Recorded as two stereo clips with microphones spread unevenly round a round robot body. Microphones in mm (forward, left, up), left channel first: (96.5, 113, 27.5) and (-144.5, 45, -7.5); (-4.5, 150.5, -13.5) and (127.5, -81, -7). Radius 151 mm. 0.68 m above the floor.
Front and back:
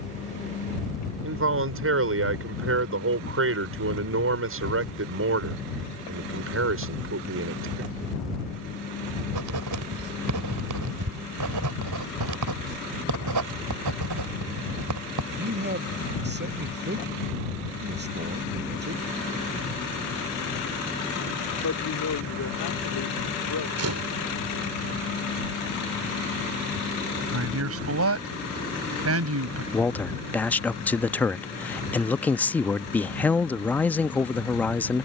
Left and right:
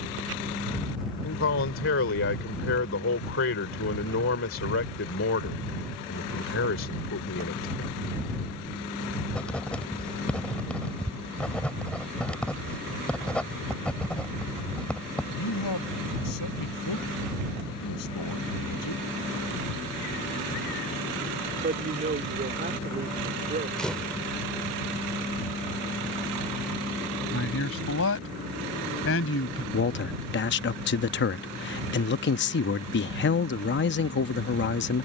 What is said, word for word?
Involuntarily, I compared the whole crater to an enormous erected mortar, and the comparison put me in a tizzy. You have a second foot installed, didn't you? But you know you will have to leave the road. Here's Spillette. And you. Walter dashed up to the turret, and looking seaward beheld rising over the horizon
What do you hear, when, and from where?
1.2 s a man speaking: 170° left
9.3 s writing: 155° right
15.3 s a man speaking: 145° left
21.6 s a woman speaking: 10° right
23.8 s a camera shutter: 155° right
27.3 s a man speaking: 170° left
29.7 s a man speaking: 105° left